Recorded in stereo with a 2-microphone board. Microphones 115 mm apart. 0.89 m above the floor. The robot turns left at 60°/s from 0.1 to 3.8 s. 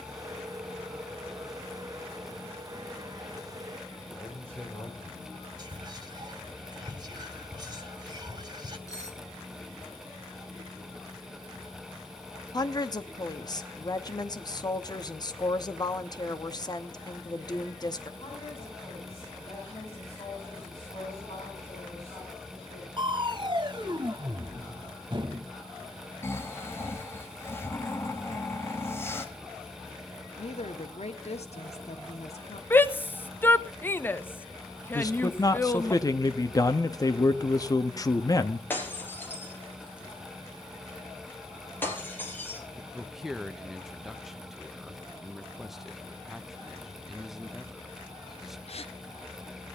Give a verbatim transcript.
Hundreds of police, regiments of soldiers, and scores of volunteers were sent into the doomed district. Neither the great distance that he has come. Mister Penis! Can this you would not so fittingly be done if they were to assume true men. Procured an introduction to her and requested her patronage in his endeavor.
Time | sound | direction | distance
4.0 | a man speaking | 10° left (ahead or behind) | 4 m
5.6 | whispering | 40° right (ahead or behind) | 2.5 m
8.9 | cutlery clinking | 30° left (ahead or behind) | 4 m
12.5 | a woman speaking | 35° left (ahead or behind) | 1.0 m
18.2 | a woman speaking | 50° left (ahead or behind) | 7 m
23.0 | crushing | 45° right (ahead or behind) | 0.9 m
26.2 | snoring | 20° left (ahead or behind) | 1.7 m
30.4 | a woman speaking | 70° left (ahead or behind) | 1.6 m
32.7 | a shout | 20° left (ahead or behind) | 0.9 m
34.9 | a man speaking | 30° left (ahead or behind) | 1.0 m
38.7 | breaking glass | 15° left (ahead or behind) | 4 m
42.8 | a man speaking | 5° right (ahead or behind) | 0.6 m
48.7 | a gasp | 60° left (ahead or behind) | 0.6 m